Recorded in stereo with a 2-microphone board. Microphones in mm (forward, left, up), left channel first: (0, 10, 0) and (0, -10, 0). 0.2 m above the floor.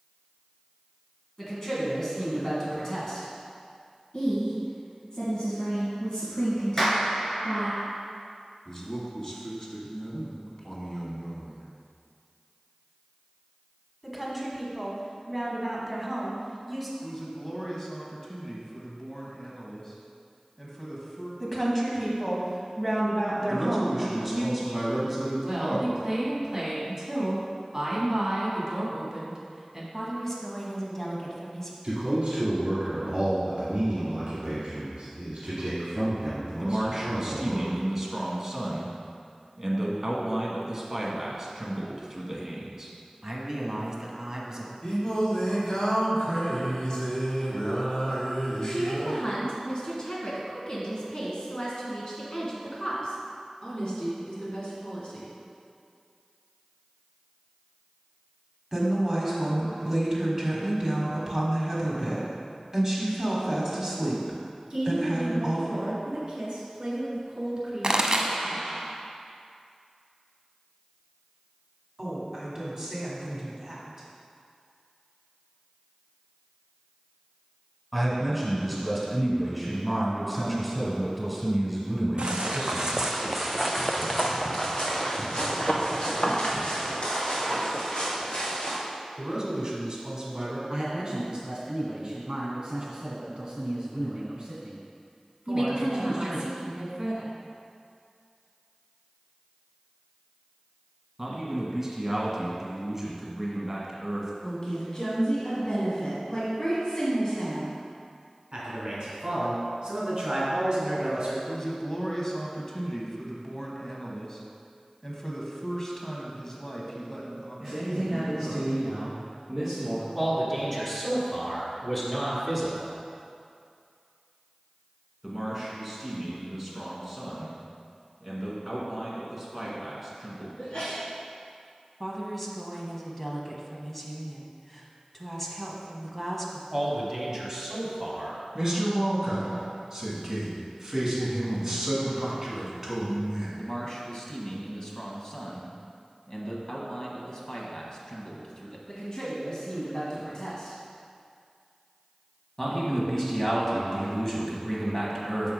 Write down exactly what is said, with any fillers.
The contributors seemed about to protest. E, said Missus Vrain with supreme contempt. Why? His look was fixed again upon the unknown. The country people, round about their home, used... It was a glorious opportunity for the born analyst, and for the first... The country people, round about their home... The resolution was sponsored by Representative... Well, they played and played until, by and by, the door opened, and Bobby was going as a delegate from his... To close to a worker all the menial occupations is to take from him the marsh was steaming in the strong sun, and the outline of the spider-axe trembled through the haze. I realized that I was a... People think I'm crazy, but I really should. During the hunt, Mister Tebrick quickened his pace so as to reach the edge of the copse. Honesty is the best policy. Then the wise one laid her gently down upon the heather bed, and she fell fast asleep, Gave and had an awful... with a kiss flavored with cold cream. Oh, I don't say I can do that. I have mentioned this lest anybody should mind what Sancho said about Dulcinea's winnowing. The resolution was sponsored by... I have mentioned this lest anybody should mind what Sancho said about Dulcinea's winnowing or sifting. You make a pension on seeking no further. Not even the bestiality of the illusion could bring him back to earth. We'll give Jonesy a benefit, like great singers have. After the rains had fallen, some of the tribe always undergo a circle. It was a glorious opportunity for the born analyst, and for the first time in his life he let an option. If anything happens to you now, Miss Moore, all the danger so far was not physical. The marsh was steaming in the strong sun, and the outline of the spyglass trembled. Father is going as a delegate from his union to ask help from the Glasgow. All the danger so far. Mister Walcott, said Kate, facing him with sudden posture of total wind. The marsh was steaming in the strong sun, and the outline of the spyglass trembled through the... The contributors seemed about to protest. Not even the bestiality of the illusion could bring him back to earth.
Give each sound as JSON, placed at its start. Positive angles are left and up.
{"t": 1.4, "sound": "a man speaking", "side_deg": 20, "distance_m": 2.5}
{"t": 4.1, "sound": "a woman speaking", "side_deg": 40, "distance_m": 1.6}
{"t": 6.8, "sound": "a clap", "side_deg": 10, "distance_m": 2.0}
{"t": 8.7, "sound": "a man speaking", "side_deg": 35, "distance_m": 1.4}
{"t": 14.0, "sound": "a woman speaking", "side_deg": 5, "distance_m": 1.3}
{"t": 17.0, "sound": "a man speaking", "side_deg": 20, "distance_m": 1.3}
{"t": 21.4, "sound": "a woman speaking", "side_deg": 5, "distance_m": 1.4}
{"t": 23.5, "sound": "a man speaking", "side_deg": -5, "distance_m": 1.5}
{"t": 25.4, "sound": "a woman speaking", "side_deg": -25, "distance_m": 1.8}
{"t": 29.9, "sound": "a woman speaking", "side_deg": 20, "distance_m": 1.1}
{"t": 31.8, "sound": "a man speaking", "side_deg": -35, "distance_m": 1.8}
{"t": 36.6, "sound": "a man speaking", "side_deg": -20, "distance_m": 1.3}
{"t": 43.2, "sound": "a man speaking", "side_deg": -30, "distance_m": 1.1}
{"t": 44.8, "sound": "singing", "side_deg": 40, "distance_m": 1.7}
{"t": 48.7, "sound": "a woman speaking", "side_deg": 35, "distance_m": 1.9}
{"t": 53.6, "sound": "a woman speaking", "side_deg": 45, "distance_m": 2.5}
{"t": 58.7, "sound": "a woman speaking", "side_deg": -15, "distance_m": 1.4}
{"t": 64.7, "sound": "a woman speaking", "side_deg": -35, "distance_m": 2.5}
{"t": 67.8, "sound": "a pop", "side_deg": -40, "distance_m": 0.7}
{"t": 72.0, "sound": "a woman speaking", "side_deg": -25, "distance_m": 1.7}
{"t": 77.9, "sound": "a man speaking", "side_deg": 10, "distance_m": 1.8}
{"t": 82.2, "sound": "footsteps", "side_deg": -60, "distance_m": 0.9}
{"t": 89.2, "sound": "a man speaking", "side_deg": -35, "distance_m": 1.4}
{"t": 90.7, "sound": "a man speaking", "side_deg": -40, "distance_m": 2.0}
{"t": 95.5, "sound": "a woman speaking", "side_deg": -25, "distance_m": 1.8}
{"t": 101.2, "sound": "a man speaking", "side_deg": -15, "distance_m": 1.6}
{"t": 104.4, "sound": "a woman speaking", "side_deg": 40, "distance_m": 2.0}
{"t": 108.5, "sound": "a man speaking", "side_deg": -45, "distance_m": 2.5}
{"t": 111.5, "sound": "a man speaking", "side_deg": 25, "distance_m": 1.0}
{"t": 117.6, "sound": "a man speaking", "side_deg": -15, "distance_m": 2.5}
{"t": 120.2, "sound": "a man speaking", "side_deg": 20, "distance_m": 1.5}
{"t": 125.2, "sound": "a man speaking", "side_deg": -10, "distance_m": 2.0}
{"t": 130.6, "sound": "a sneeze", "side_deg": 55, "distance_m": 2.5}
{"t": 132.0, "sound": "a woman speaking", "side_deg": 5, "distance_m": 1.1}
{"t": 136.7, "sound": "a man speaking", "side_deg": -15, "distance_m": 1.1}
{"t": 138.6, "sound": "a man speaking", "side_deg": -20, "distance_m": 1.9}
{"t": 143.6, "sound": "a man speaking", "side_deg": 35, "distance_m": 1.1}
{"t": 148.9, "sound": "a man speaking", "side_deg": 40, "distance_m": 1.4}
{"t": 152.6, "sound": "a man speaking", "side_deg": 20, "distance_m": 1.6}